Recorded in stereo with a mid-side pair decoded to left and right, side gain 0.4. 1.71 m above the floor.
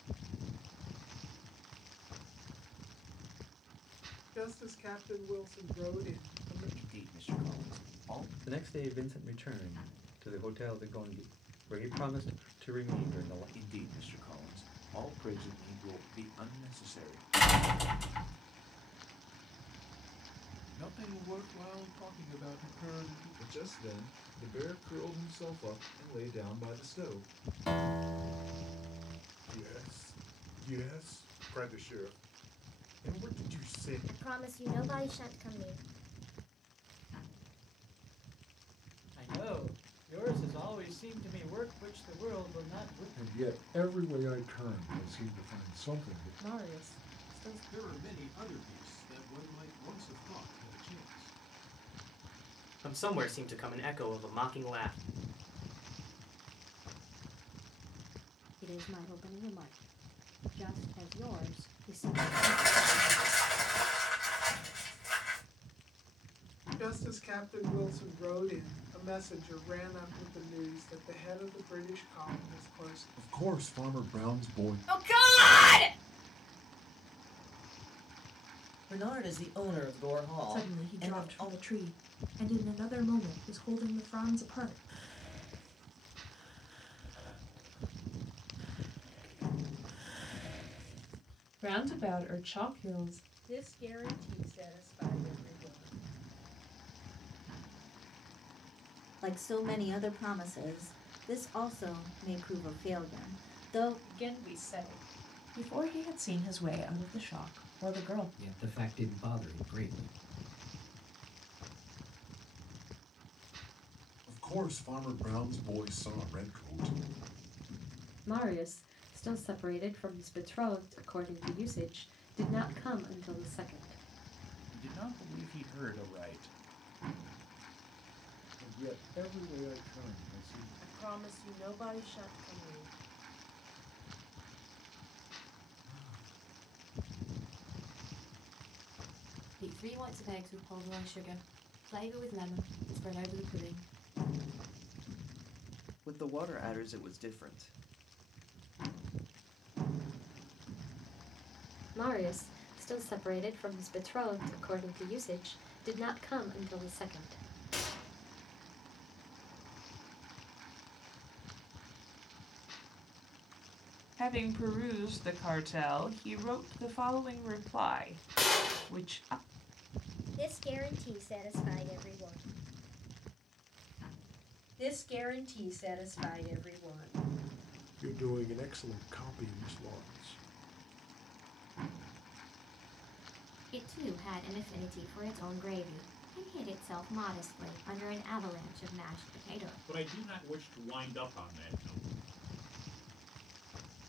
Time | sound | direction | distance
4.3 | a woman speaking | 50° left | 1.3 m
6.8 | a man speaking | 25° left | 1.0 m
8.5 | a man speaking | 40° left | 1.1 m
13.6 | a man speaking | 60° left | 0.9 m
17.3 | a door slam | 50° left | 1.8 m
20.8 | a man speaking | 20° left | 1.0 m
23.4 | a man speaking | 35° left | 1.9 m
27.7 | a guitar | 30° left | 1.3 m
29.4 | a man speaking | 45° left | 1.2 m
34.1 | a woman speaking | 20° left | 0.8 m
39.1 | a man speaking | 50° left | 1.5 m
43.2 | a man speaking | 35° left | 1.1 m
46.4 | a woman speaking | 30° right | 0.6 m
47.7 | a man speaking | 45° left | 2 m
52.8 | a man speaking | 50° left | 1.2 m
58.6 | a woman speaking | 30° left | 0.6 m
62.1 | crushing | 40° left | 2 m
66.8 | a woman speaking | 50° left | 1.8 m
73.2 | a man speaking | 55° right | 0.5 m
74.9 | a shout | 45° left | 1.6 m
78.9 | a man speaking | 40° left | 1.4 m
80.5 | a woman speaking | 35° left | 1.6 m
84.9 | whispering | 5° left | 0.8 m
91.6 | a woman speaking | 40° left | 1.4 m
93.5 | a woman speaking | 20° left | 0.9 m
99.2 | a woman speaking | 50° left | 0.9 m
104.0 | a woman speaking | 45° left | 1.6 m
105.6 | a woman speaking | 30° left | 1.2 m
108.4 | a man speaking | 65° left | 2.0 m
114.3 | a man speaking | 50° left | 1.6 m
118.3 | a woman speaking | 50° left | 0.7 m
124.7 | a man speaking | 20° left | 0.9 m
128.6 | a man speaking | 65° left | 0.6 m
130.8 | a woman speaking | 25° left | 0.9 m
135.8 | a phone buzzing | 45° left | 1.1 m
139.6 | a woman speaking | 45° left | 2.0 m
146.1 | a man speaking | 65° left | 0.5 m
151.9 | a woman speaking | 45° left | 1.0 m
157.7 | a gunshot | 55° left | 0.7 m
164.2 | a woman speaking | 25° left | 1.1 m
168.4 | a gunshot | 45° left | 1.2 m
170.4 | a woman speaking | 20° left | 0.8 m
174.8 | a woman speaking | 45° left | 1.8 m
178.0 | a man speaking | 35° left | 0.8 m
183.7 | a woman speaking | 40° left | 1.7 m
189.9 | a man speaking | 35° left | 1.6 m